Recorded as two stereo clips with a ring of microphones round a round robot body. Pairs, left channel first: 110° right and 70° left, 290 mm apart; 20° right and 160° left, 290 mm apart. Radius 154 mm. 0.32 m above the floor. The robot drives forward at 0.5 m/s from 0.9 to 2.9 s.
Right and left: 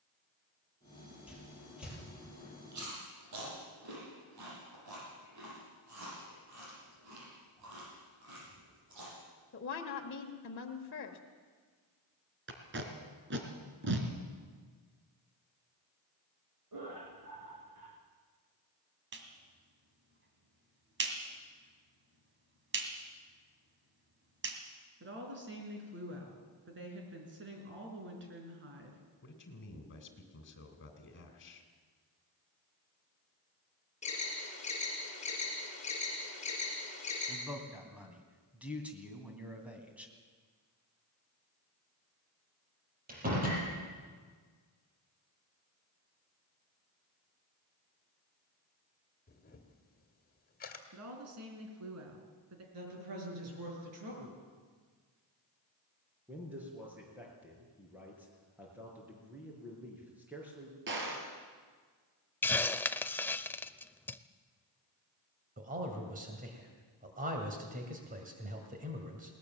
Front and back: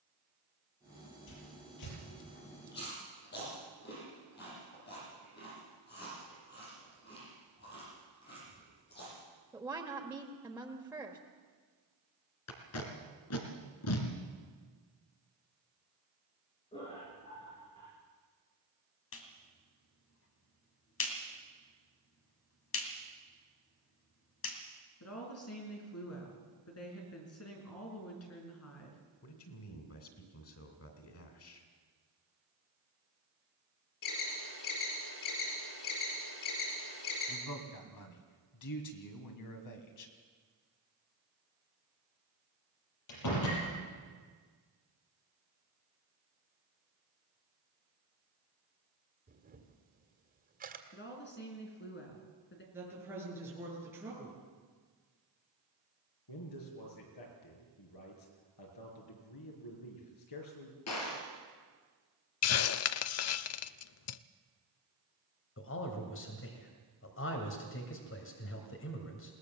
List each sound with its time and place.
1.3 s a whoosh: 20° right, 9 m
2.7 s chewing: 35° left, 9.5 m
9.5 s a woman speaking: 125° right, 1.4 m
12.5 s tape being pulled: 15° left, 2.5 m
16.7 s laughter: 50° left, 7.5 m
19.1 s a clap: 20° left, 2.5 m
25.0 s a woman speaking: 15° left, 5 m
29.2 s a man speaking: 65° right, 3 m
34.0 s an alarm: 45° right, 5.5 m
37.3 s a man speaking: 20° right, 2.5 m
43.1 s a door slam: 5° left, 7 m
49.3 s a camera shutter: 155° right, 1.9 m
50.9 s a woman speaking: 30° left, 3.5 m
52.7 s a woman speaking: 75° left, 7 m
56.3 s a man speaking: 15° right, 5 m
60.9 s a gunshot: 15° left, 4 m
62.4 s a hiss: 30° right, 0.5 m
65.6 s a man speaking: 10° left, 2 m